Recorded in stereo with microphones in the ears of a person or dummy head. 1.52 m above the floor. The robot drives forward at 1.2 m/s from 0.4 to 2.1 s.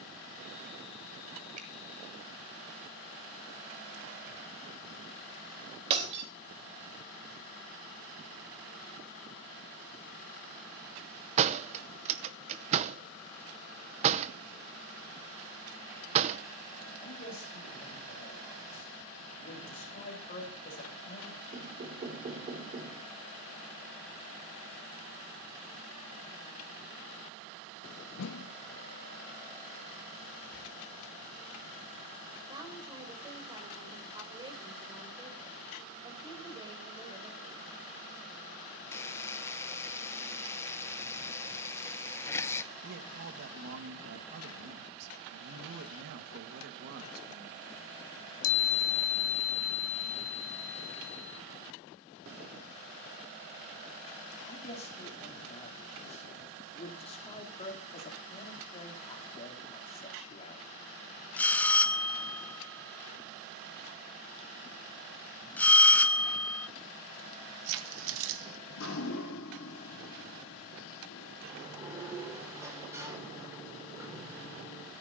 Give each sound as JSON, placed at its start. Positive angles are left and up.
{"t": 1.6, "sound": "a finger snap", "side_deg": -40, "distance_m": 5.5}
{"t": 5.9, "sound": "breaking glass", "side_deg": -30, "distance_m": 3.5}
{"t": 11.4, "sound": "a door slam", "side_deg": -35, "distance_m": 0.8}
{"t": 17.0, "sound": "a man speaking", "side_deg": 45, "distance_m": 4.5}
{"t": 21.5, "sound": "knocking", "side_deg": -30, "distance_m": 2.5}
{"t": 28.2, "sound": "a whoosh", "side_deg": 70, "distance_m": 0.7}
{"t": 30.5, "sound": "a door slam", "side_deg": 15, "distance_m": 3.5}
{"t": 32.5, "sound": "a woman speaking", "side_deg": -25, "distance_m": 6.0}
{"t": 38.9, "sound": "a buzzer", "side_deg": 10, "distance_m": 0.8}
{"t": 42.8, "sound": "a man speaking", "side_deg": -55, "distance_m": 1.6}
{"t": 48.1, "sound": "a chime", "side_deg": 60, "distance_m": 0.8}
{"t": 54.5, "sound": "a man speaking", "side_deg": 35, "distance_m": 3.5}
{"t": 61.4, "sound": "a bell", "side_deg": 10, "distance_m": 0.5}
{"t": 67.3, "sound": "keys jangling", "side_deg": -70, "distance_m": 1.2}
{"t": 68.7, "sound": "dripping", "side_deg": 80, "distance_m": 2.5}
{"t": 71.5, "sound": "a sliding door", "side_deg": -10, "distance_m": 5.0}